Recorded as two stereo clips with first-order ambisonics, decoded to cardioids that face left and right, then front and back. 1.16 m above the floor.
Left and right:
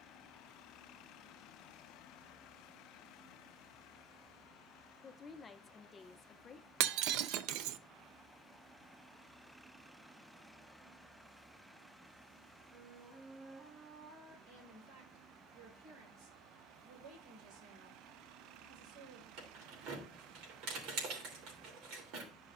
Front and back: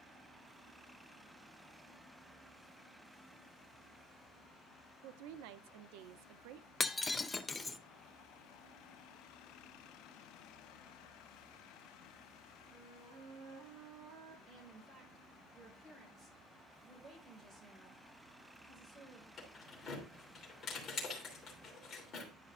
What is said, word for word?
For three nights and days, a great and in fact, your appearance, you awakened just now as a sort of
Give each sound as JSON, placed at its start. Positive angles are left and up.
{"t": 5.0, "sound": "a woman speaking", "azimuth_deg": 160, "distance_m": 0.5}
{"t": 6.8, "sound": "breaking glass", "azimuth_deg": -75, "distance_m": 0.5}
{"t": 12.7, "sound": "a flute", "azimuth_deg": -150, "distance_m": 2.5}
{"t": 14.5, "sound": "a woman speaking", "azimuth_deg": -110, "distance_m": 4.0}
{"t": 19.4, "sound": "keys jangling", "azimuth_deg": -65, "distance_m": 3.0}